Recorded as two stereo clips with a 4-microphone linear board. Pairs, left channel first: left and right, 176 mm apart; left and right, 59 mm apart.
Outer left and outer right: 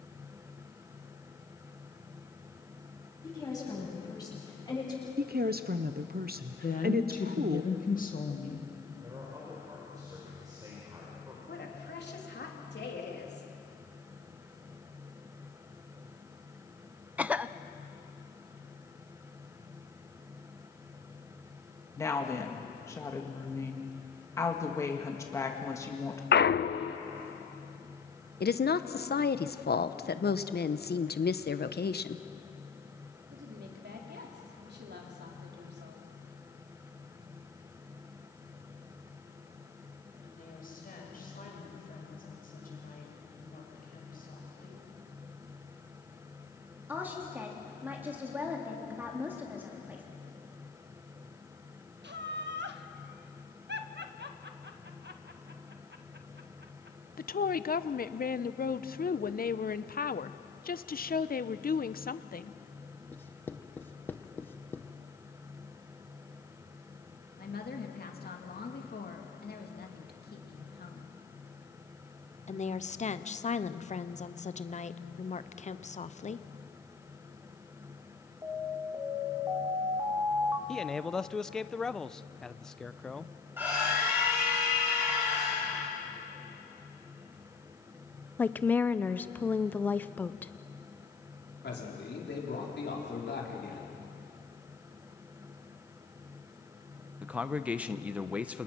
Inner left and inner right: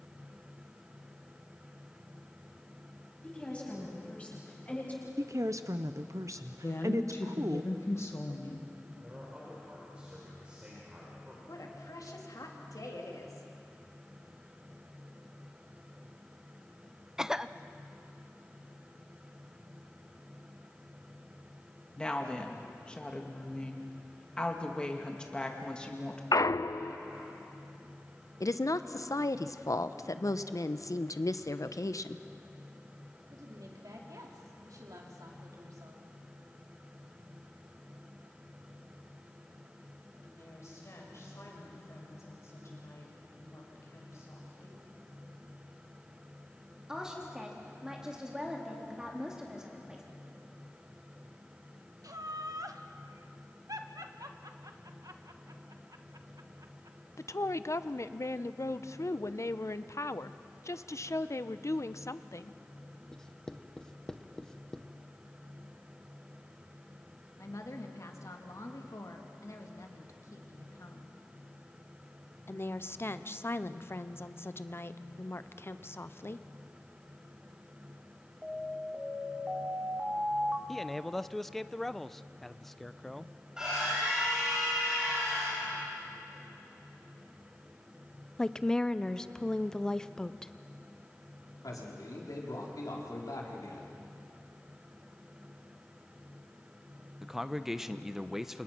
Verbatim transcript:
He cares for another person. And Then it's she could cool. live and console me. There are other parties serving the same high prayer. What a precious hot day it is. Now then, shouted the mermaid. Out of the way, hunchback, unless you want. It is not society's fault that most men seem to miss their vocation. You didn't make a bad guess, she laughed softly to herself. There was stench slightly friends at such a height, remarked Kim softly. All she said might just as well have been about most of those other places. The Tory government ran the road through when they were in power, just to show they were doing something. My mother had passed on long before, and there was nothing to keep me at home. And they are stanch, silent friends on such a night, remarked Kemp softly. He enabled us to escape the rebels, added the Scarecrow. Like mariners pulling the lifeboat. Presently, they brought the offer back again. The congregation either waits for the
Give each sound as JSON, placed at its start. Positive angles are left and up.
{"t": 3.2, "sound": "a woman speaking", "side_deg": 20, "distance_m": 9.0}
{"t": 5.2, "sound": "a woman speaking", "side_deg": -60, "distance_m": 0.7}
{"t": 6.6, "sound": "a woman speaking", "side_deg": 50, "distance_m": 2.0}
{"t": 9.0, "sound": "a man speaking", "side_deg": -20, "distance_m": 5.0}
{"t": 11.5, "sound": "a woman speaking", "side_deg": 75, "distance_m": 3.5}
{"t": 17.2, "sound": "a cough", "side_deg": -10, "distance_m": 0.8}
{"t": 22.0, "sound": "a woman speaking", "side_deg": 15, "distance_m": 1.9}
{"t": 26.3, "sound": "a clunk", "side_deg": 75, "distance_m": 0.6}
{"t": 28.4, "sound": "a woman speaking", "side_deg": 65, "distance_m": 1.0}
{"t": 33.3, "sound": "a woman speaking", "side_deg": -75, "distance_m": 4.0}
{"t": 40.2, "sound": "a woman speaking", "side_deg": 55, "distance_m": 7.0}
{"t": 46.9, "sound": "a woman speaking", "side_deg": -10, "distance_m": 3.5}
{"t": 52.0, "sound": "laughter", "side_deg": -80, "distance_m": 1.4}
{"t": 57.2, "sound": "a woman speaking", "side_deg": 55, "distance_m": 0.8}
{"t": 63.1, "sound": "writing", "side_deg": 10, "distance_m": 0.8}
{"t": 67.4, "sound": "a woman speaking", "side_deg": 60, "distance_m": 2.5}
{"t": 72.5, "sound": "a woman speaking", "side_deg": 40, "distance_m": 0.8}
{"t": 78.4, "sound": "an alarm", "side_deg": -15, "distance_m": 2.5}
{"t": 80.7, "sound": "a man speaking", "side_deg": 5, "distance_m": 0.5}
{"t": 83.6, "sound": "a scream", "side_deg": -10, "distance_m": 8.5}
{"t": 88.4, "sound": "a woman speaking", "side_deg": 10, "distance_m": 0.5}
{"t": 91.6, "sound": "a man speaking", "side_deg": 80, "distance_m": 5.0}
{"t": 97.2, "sound": "a man speaking", "side_deg": -5, "distance_m": 0.9}